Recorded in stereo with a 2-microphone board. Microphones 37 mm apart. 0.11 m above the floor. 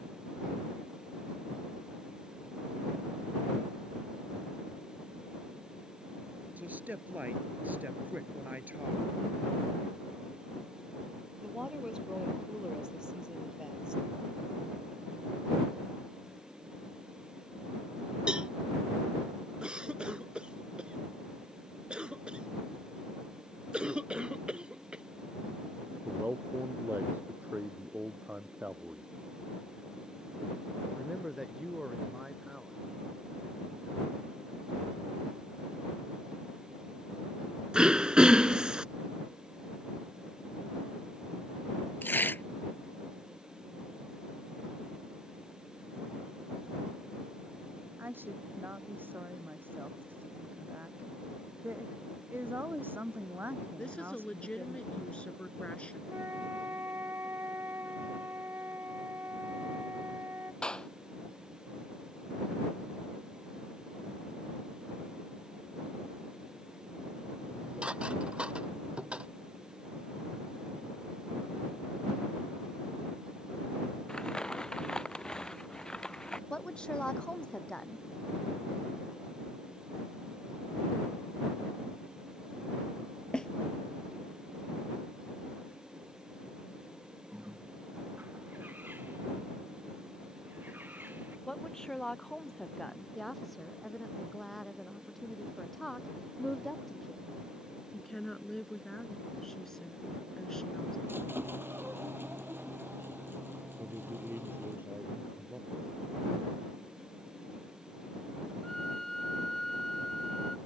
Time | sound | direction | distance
6.6 | a man speaking | 45° right (ahead or behind) | ?
11.4 | a woman speaking | 20° right (ahead or behind) | ?
18.3 | a cowbell | 25° right (ahead or behind) | ?
19.6 | a cough | 25° right (ahead or behind) | ?
26.1 | a man speaking | 50° right (ahead or behind) | ?
30.9 | a man speaking | 5° right (ahead or behind) | ?
37.7 | throat clearing | 25° right (ahead or behind) | ?
42.0 | tearing paper | 55° left (ahead or behind) | ?
48.0 | a woman speaking | 55° right (ahead or behind) | ?
53.8 | a woman speaking | 30° left (ahead or behind) | ?
56.1 | a flute | 80° right | ?
60.6 | a clap | 25° left (ahead or behind) | ?
67.4 | dishes clattering | 25° right (ahead or behind) | ?
74.1 | crumpling | 20° left (ahead or behind) | ?
76.5 | a woman speaking | 25° left (ahead or behind) | ?
83.3 | a snare drum | 25° left (ahead or behind) | ?
87.3 | a bird | 55° right (ahead or behind) | ?
91.5 | a woman speaking | 15° left (ahead or behind) | ?
93.2 | a woman speaking | 5° left (ahead or behind) | ?
97.9 | a woman speaking | 10° left (ahead or behind) | ?
101.1 | a squeak | 65° right (ahead or behind) | ?
103.8 | a man speaking | 60° right (ahead or behind) | ?
108.6 | a violin | 10° left (ahead or behind) | ?